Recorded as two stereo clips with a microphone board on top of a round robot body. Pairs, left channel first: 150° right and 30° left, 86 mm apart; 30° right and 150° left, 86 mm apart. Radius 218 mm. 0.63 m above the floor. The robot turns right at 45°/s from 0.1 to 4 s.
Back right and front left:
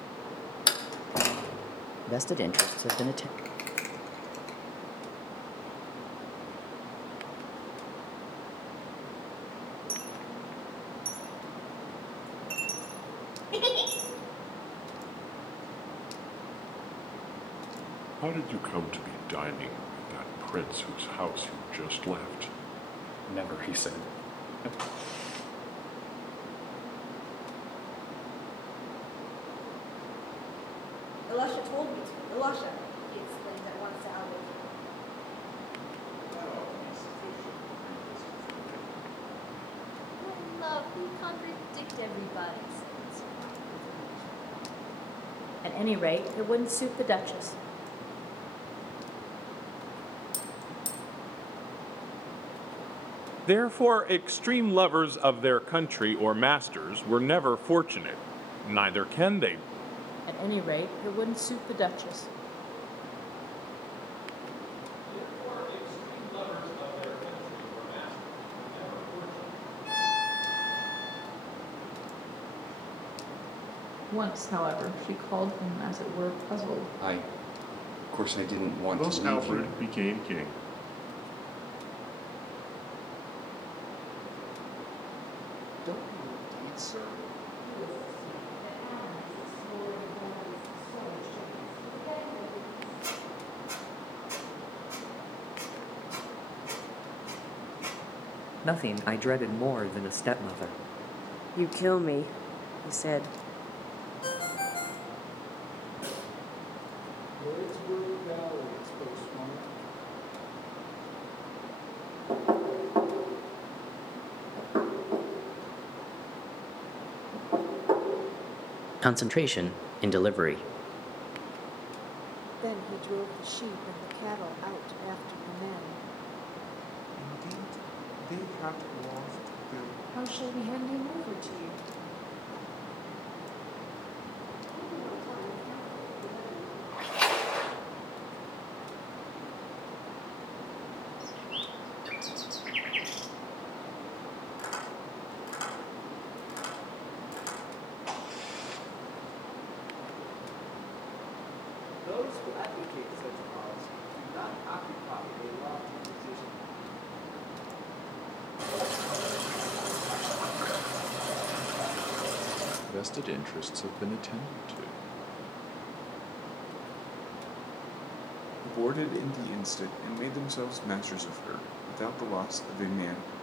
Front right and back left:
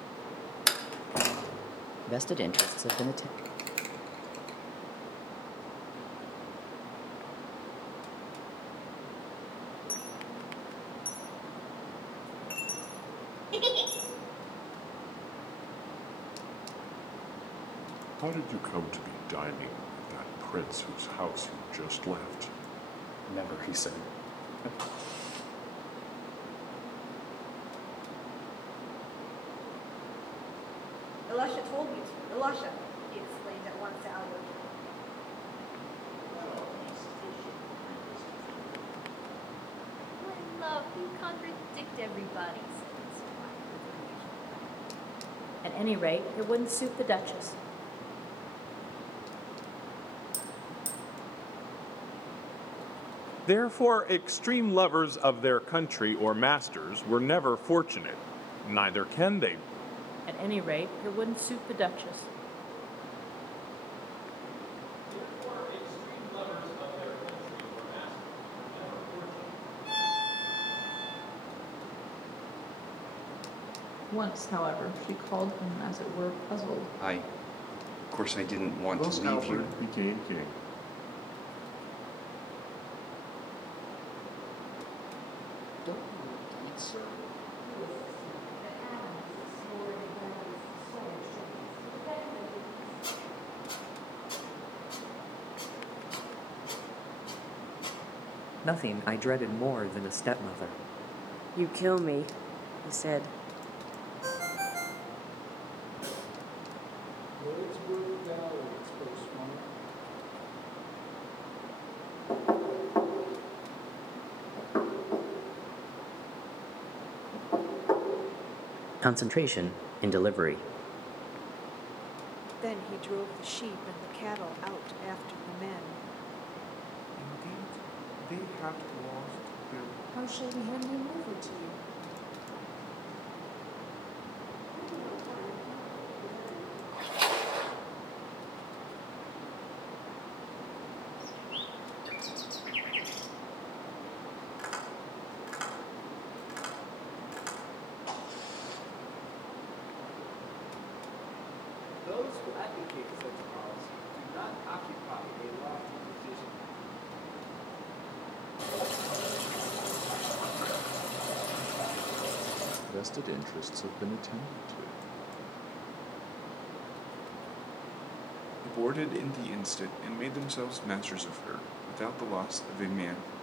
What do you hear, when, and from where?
0.7 s a door slam: 115° right, 0.9 m; by 3.1 s 5° right, 0.9 m
2.1 s a man speaking: 115° right, 0.6 m; by 3.3 s 60° right, 0.6 m
3.4 s a rattle: 130° left, 0.8 m; by 4.6 s 155° left, 0.8 m
9.9 s a dropped coin: 40° left, 0.5 m
13.5 s a giggle: 145° left, 0.9 m
18.2 s a man speaking: 100° left, 1.1 m
23.3 s a man speaking: 75° right, 1.2 m
24.8 s a crack: 130° left, 3.5 m
31.3 s a woman speaking: 135° right, 3.5 m
36.3 s a man speaking: 155° left, 9.5 m
40.2 s a woman speaking: 140° right, 1.4 m
45.6 s a woman speaking: 90° right, 1.3 m
50.3 s a bell: 150° right, 2 m
53.5 s a man speaking: 10° right, 0.5 m
60.3 s a woman speaking: 145° right, 0.9 m
65.1 s a man speaking: 165° right, 7 m
69.8 s a violin: 145° left, 9 m
74.1 s a woman speaking: straight ahead, 1.4 m
77.0 s a man speaking: 55° left, 1.3 m
79.0 s a man speaking: 50° right, 1.5 m
85.8 s a man speaking: 10° right, 1.3 m
87.6 s a woman speaking: 140° right, 6 m
93.0 s a squeak: 30° right, 5 m
98.6 s a man speaking: 85° right, 0.9 m
101.6 s a woman speaking: straight behind, 0.6 m
104.2 s a ringtone: 160° right, 0.9 m
106.0 s a snare drum: 95° left, 6.5 m
107.3 s a woman speaking: 165° left, 2.5 m
112.3 s knocking: 15° left, 2.5 m
119.0 s a man speaking: 120° left, 0.7 m
122.6 s a woman speaking: 65° left, 0.9 m
127.2 s a man speaking: 95° right, 1.4 m
130.1 s a woman speaking: 105° left, 2.5 m
134.7 s a woman speaking: straight behind, 9 m
136.9 s a splash: 135° left, 6.5 m
141.2 s a bird: 45° right, 1.8 m
144.6 s tapping: 130° right, 4.5 m
148.1 s a crack: 55° right, 4 m
152.0 s a man speaking: 90° left, 3.5 m
158.6 s dripping: 35° right, 1.7 m
162.9 s a man speaking: 115° left, 0.8 m
168.6 s a man speaking: 130° right, 1.1 m